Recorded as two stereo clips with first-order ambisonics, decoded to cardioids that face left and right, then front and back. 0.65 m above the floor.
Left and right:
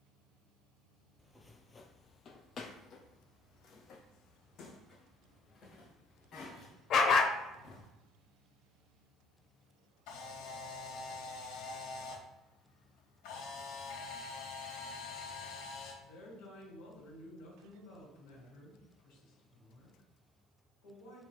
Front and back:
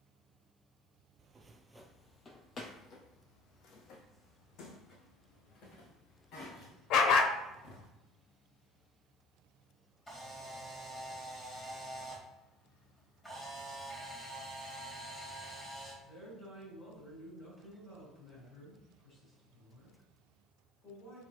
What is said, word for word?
They're dying well. There knew nothing about the matter. Persistent remark. But why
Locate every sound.
1.2 s footsteps: 170° left, 0.6 m; by 7.9 s 35° left, 3.5 m
6.9 s a dog barking: 40° left, 0.8 m
10.1 s a camera shutter: 75° left, 2.5 m
16.0 s a woman speaking: 60° left, 3.5 m